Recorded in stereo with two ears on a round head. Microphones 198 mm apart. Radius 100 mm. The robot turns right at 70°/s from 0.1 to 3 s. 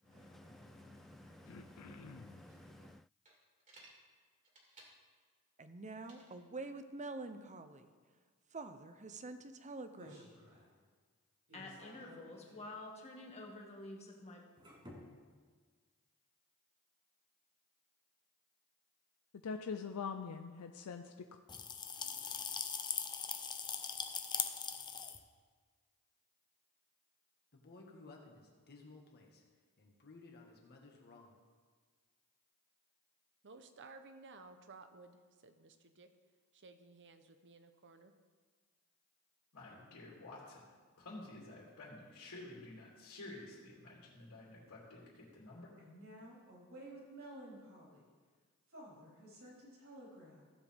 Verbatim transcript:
And now, away with melancholy. Father has sent a telegram. At intervals, while turning over the leaves of my book. The Duchess of Omnium had since declared. The boy grew up in this dismal place and brooded on his mother's wrong. No starving now, Trotwood, said Mister Dick, shaking hands with me in a corner. My dear Watson, clumsy as I've been, you surely do not seriously imagine that I neglected to get the number. And now, away with melancholy. Father has sent a telegram.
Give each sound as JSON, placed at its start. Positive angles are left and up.
{"t": 1.5, "sound": "throat clearing", "azimuth_deg": 55, "distance_m": 0.7}
{"t": 3.2, "sound": "a dropped coin", "side_deg": -35, "distance_m": 2.5}
{"t": 5.6, "sound": "a woman speaking", "side_deg": -35, "distance_m": 0.6}
{"t": 10.0, "sound": "a man speaking", "side_deg": -75, "distance_m": 5.5}
{"t": 11.5, "sound": "a woman speaking", "side_deg": 30, "distance_m": 1.9}
{"t": 14.6, "sound": "a squeak", "side_deg": -20, "distance_m": 1.9}
{"t": 19.3, "sound": "a woman speaking", "side_deg": 75, "distance_m": 0.5}
{"t": 21.5, "sound": "a pop", "side_deg": 20, "distance_m": 0.7}
{"t": 27.5, "sound": "a man speaking", "side_deg": 50, "distance_m": 1.8}
{"t": 33.4, "sound": "a woman speaking", "side_deg": -55, "distance_m": 0.7}
{"t": 39.5, "sound": "a man speaking", "side_deg": 75, "distance_m": 3.0}
{"t": 45.8, "sound": "a woman speaking", "side_deg": -70, "distance_m": 4.5}